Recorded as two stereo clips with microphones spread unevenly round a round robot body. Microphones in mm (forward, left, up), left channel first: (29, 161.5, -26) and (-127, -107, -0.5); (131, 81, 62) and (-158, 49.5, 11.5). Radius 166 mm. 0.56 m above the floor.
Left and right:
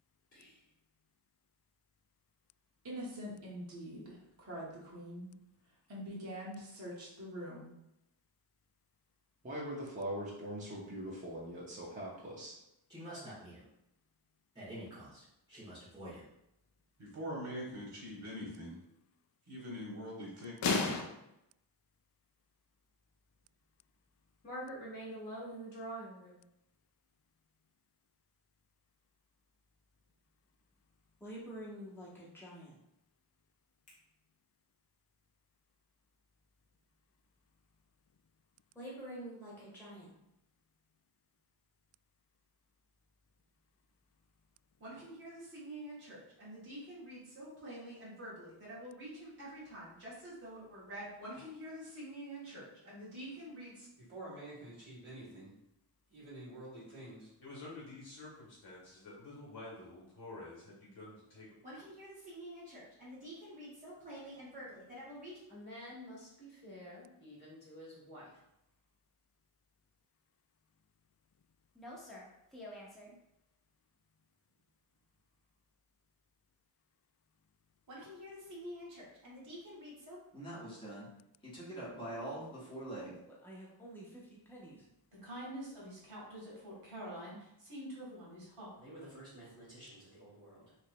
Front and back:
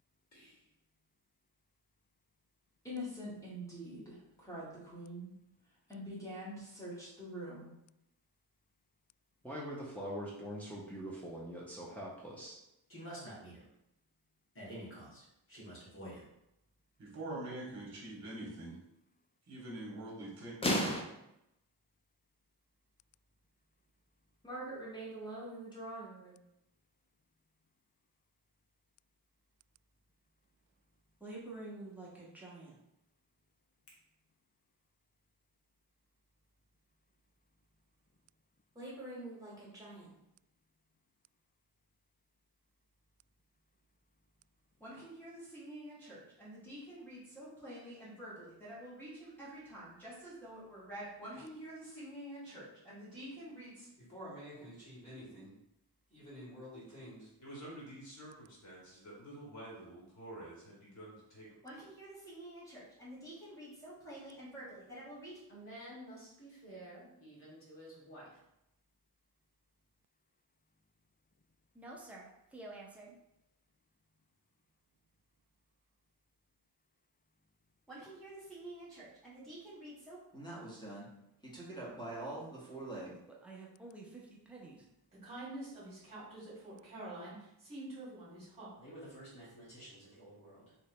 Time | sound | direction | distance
0.3 | whispering | 10° left | 1.5 m
2.9 | a woman speaking | 80° right | 0.9 m
9.4 | a man speaking | 100° right | 0.6 m
12.9 | a man speaking | 40° right | 1.4 m
17.0 | a man speaking | 145° right | 1.2 m
20.6 | an explosion | 80° left | 0.5 m
24.4 | a woman speaking | 85° left | 1.0 m
31.2 | a woman speaking | 125° left | 1.0 m
33.9 | a finger snap | 15° left | 0.8 m
38.8 | a woman speaking | 130° left | 1.4 m
44.8 | a woman speaking | 85° right | 1.0 m
51.2 | a woman speaking | 70° right | 1.6 m
54.0 | a man speaking | 60° right | 2.0 m
57.4 | a man speaking | 35° left | 1.8 m
61.6 | a woman speaking | 80° right | 1.3 m
65.5 | a woman speaking | 35° left | 1.5 m
71.8 | a woman speaking | 135° left | 0.7 m
77.9 | a woman speaking | 90° right | 1.0 m
80.3 | a man speaking | 85° left | 1.1 m
83.3 | a man speaking | 125° left | 0.7 m
85.1 | a woman speaking | 115° right | 1.7 m
88.8 | a man speaking | 55° right | 1.3 m